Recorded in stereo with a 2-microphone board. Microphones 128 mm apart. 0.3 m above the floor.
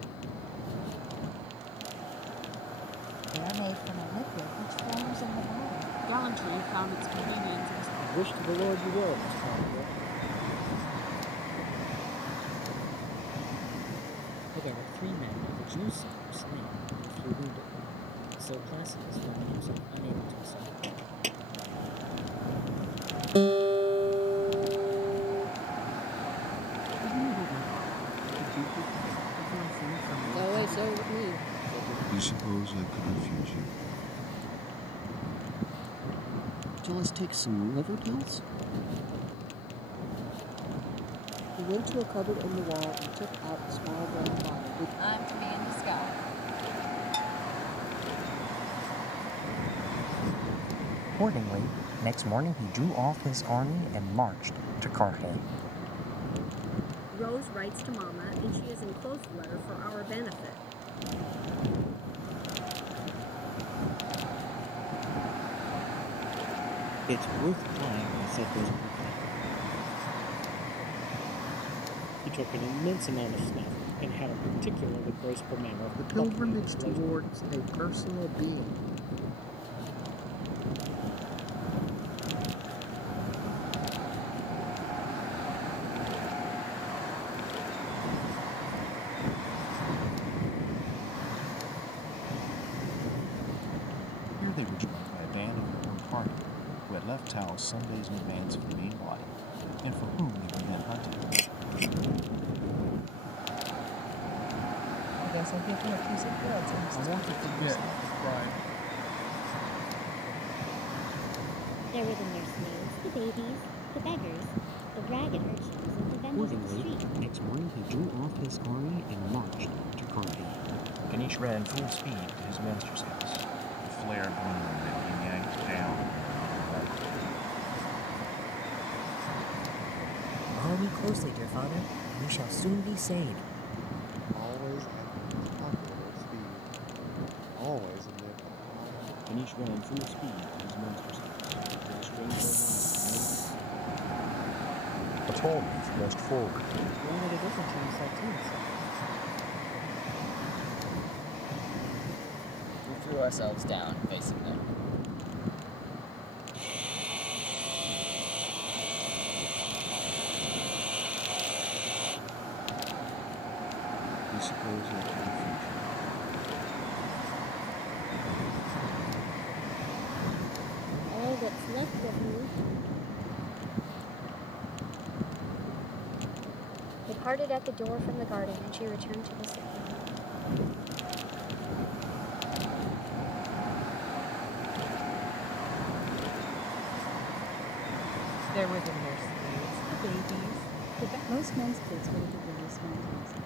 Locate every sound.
3.3 s a woman speaking: 30° left (ahead or behind)
6.1 s a woman speaking: 35° right (ahead or behind)
8.0 s a man speaking: 65° left (ahead or behind)
14.5 s a man speaking: 65° right (ahead or behind)
20.8 s a microwave: 70° right (ahead or behind)
23.4 s a guitar: 50° right (ahead or behind)
27.0 s a man speaking: 15° right (ahead or behind)
30.2 s a woman speaking: 40° right (ahead or behind)
32.1 s a man speaking: 5° right (ahead or behind)
36.8 s a man speaking: 55° right (ahead or behind)
41.6 s a woman speaking: 30° right (ahead or behind)
45.0 s a woman speaking: 50° left (ahead or behind)
47.1 s a bell: 45° right (ahead or behind)
51.2 s a man speaking: 25° right (ahead or behind)
57.1 s a woman speaking: 15° left (ahead or behind)
67.1 s a man speaking: 60° right (ahead or behind)
72.2 s a man speaking: 75° left (ahead or behind)
76.0 s a woman speaking: 30° left (ahead or behind)
94.4 s a man speaking: 50° left (ahead or behind)
101.3 s a camera shutter: 70° left (ahead or behind)
105.2 s a woman speaking: 45° right (ahead or behind)
106.9 s a man speaking: 30° left (ahead or behind)
111.9 s a woman speaking: 60° left (ahead or behind)
116.3 s a man speaking: 65° right (ahead or behind)
121.1 s a man speaking: 10° right (ahead or behind)
123.8 s a man speaking: 5° left (ahead or behind)
130.6 s a man speaking: 25° right (ahead or behind)
134.3 s a man speaking: 70° right (ahead or behind)
139.3 s a man speaking: 55° left (ahead or behind)
142.3 s a hiss: 50° left (ahead or behind)
145.3 s a man speaking: 25° left (ahead or behind)
147.0 s a man speaking: 75° right (ahead or behind)
152.9 s a man speaking: 40° left (ahead or behind)
156.5 s hammering: 10° right (ahead or behind)
164.3 s a man speaking: centre (ahead or behind)
171.1 s a woman speaking: 45° right (ahead or behind)
177.1 s a woman speaking: 10° right (ahead or behind)
188.5 s a woman speaking: 5° left (ahead or behind)
191.3 s a woman speaking: 20° right (ahead or behind)